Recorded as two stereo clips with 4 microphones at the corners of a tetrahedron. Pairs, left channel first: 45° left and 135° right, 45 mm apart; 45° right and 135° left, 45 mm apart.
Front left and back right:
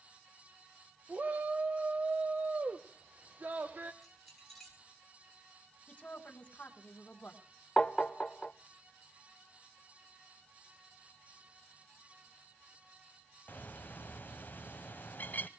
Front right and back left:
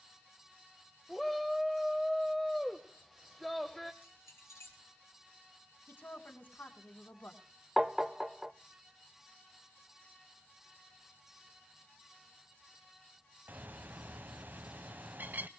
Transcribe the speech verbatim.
Woo! Sophie! He tore from his pocket his little book.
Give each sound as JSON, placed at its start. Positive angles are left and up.
{"t": 1.1, "sound": "a shout", "azimuth_deg": -130, "distance_m": 1.1}
{"t": 4.0, "sound": "keys jangling", "azimuth_deg": -35, "distance_m": 4.5}
{"t": 5.9, "sound": "a woman speaking", "azimuth_deg": -10, "distance_m": 3.0}
{"t": 7.8, "sound": "tapping", "azimuth_deg": 75, "distance_m": 0.6}
{"t": 13.5, "sound": "a bird", "azimuth_deg": 90, "distance_m": 0.7}